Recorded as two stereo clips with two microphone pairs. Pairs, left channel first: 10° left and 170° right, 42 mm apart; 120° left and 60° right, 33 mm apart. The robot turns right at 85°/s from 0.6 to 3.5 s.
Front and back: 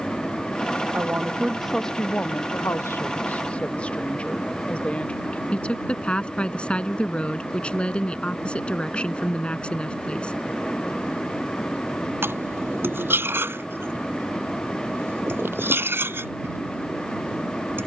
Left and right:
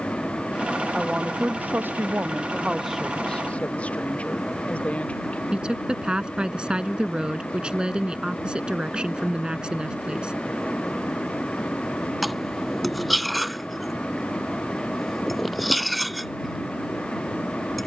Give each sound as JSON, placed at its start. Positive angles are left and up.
{"t": 0.9, "sound": "a woman speaking", "azimuth_deg": -145}
{"t": 5.5, "sound": "a woman speaking", "azimuth_deg": -30}
{"t": 12.2, "sound": "cutlery clinking", "azimuth_deg": -150}